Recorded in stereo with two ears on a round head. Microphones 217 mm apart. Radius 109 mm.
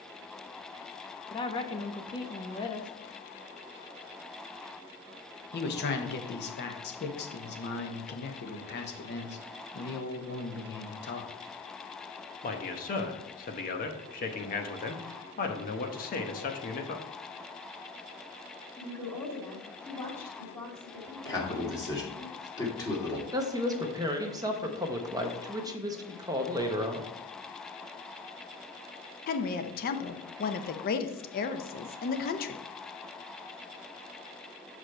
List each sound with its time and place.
1.3 s a woman speaking: 20° left (ahead or behind), 0.6 m
5.5 s a man speaking: 45° left (ahead or behind), 1.1 m
12.4 s a man speaking: 40° left (ahead or behind), 1.0 m
18.8 s a woman speaking: 10° left (ahead or behind), 2.5 m
21.2 s a man speaking: 15° left (ahead or behind), 2 m
23.3 s a woman speaking: 15° right (ahead or behind), 0.9 m
29.3 s a woman speaking: 40° left (ahead or behind), 0.7 m